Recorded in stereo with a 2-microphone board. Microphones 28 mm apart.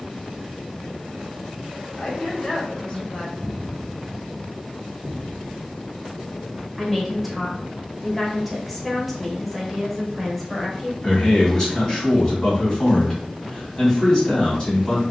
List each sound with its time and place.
2.0 s a woman speaking: 20° left (ahead or behind), 1.6 m; by 3.3 s 30° left (ahead or behind), 1.8 m
3.4 s footsteps: 35° right (ahead or behind), 1.1 m; by 6.7 s 45° right (ahead or behind), 1.6 m
6.8 s a woman speaking: centre (ahead or behind), 0.9 m
11.0 s a man speaking: 30° left (ahead or behind), 2.5 m